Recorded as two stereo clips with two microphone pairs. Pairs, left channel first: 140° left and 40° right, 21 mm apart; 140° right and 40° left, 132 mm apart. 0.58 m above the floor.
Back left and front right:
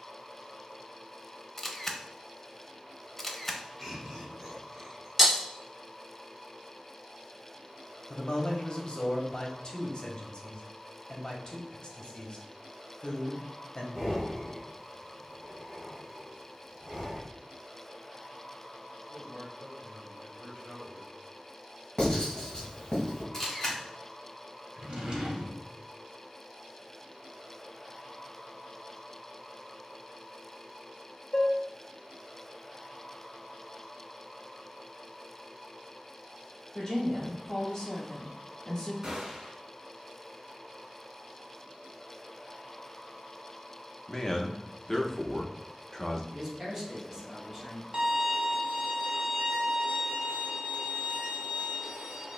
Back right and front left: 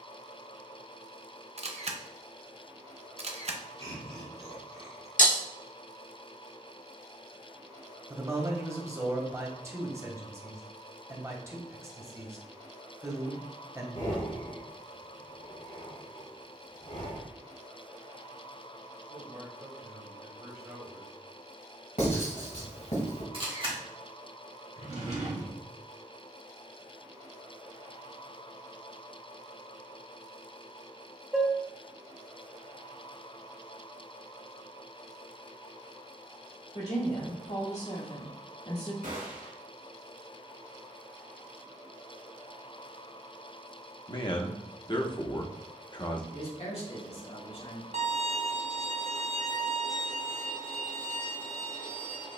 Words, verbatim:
For the moment, he was absorbed by two exigencies and by two ecstasies, food and blood. Virginia called a servant and soon. Man, therefore, tries his airspace establishment.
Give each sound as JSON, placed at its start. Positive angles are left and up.
{"t": 1.6, "sound": "a camera shutter", "azimuth_deg": 70, "distance_m": 0.5}
{"t": 3.8, "sound": "laughter", "azimuth_deg": 30, "distance_m": 1.7}
{"t": 5.2, "sound": "breaking glass", "azimuth_deg": -135, "distance_m": 0.7}
{"t": 8.1, "sound": "a man speaking", "azimuth_deg": 105, "distance_m": 1.0}
{"t": 13.9, "sound": "breathing", "azimuth_deg": -125, "distance_m": 2.0}
{"t": 19.1, "sound": "a man speaking", "azimuth_deg": 90, "distance_m": 1.1}
{"t": 22.0, "sound": "writing", "azimuth_deg": -160, "distance_m": 1.8}
{"t": 23.3, "sound": "a camera shutter", "azimuth_deg": 70, "distance_m": 1.4}
{"t": 24.8, "sound": "a drawer", "azimuth_deg": 10, "distance_m": 1.2}
{"t": 31.3, "sound": "dishes clattering", "azimuth_deg": 130, "distance_m": 0.7}
{"t": 36.8, "sound": "a woman speaking", "azimuth_deg": -145, "distance_m": 1.4}
{"t": 39.0, "sound": "a gunshot", "azimuth_deg": 30, "distance_m": 1.3}
{"t": 44.1, "sound": "a man speaking", "azimuth_deg": -160, "distance_m": 0.7}
{"t": 46.3, "sound": "a man speaking", "azimuth_deg": -110, "distance_m": 1.7}
{"t": 47.9, "sound": "a violin", "azimuth_deg": 10, "distance_m": 0.7}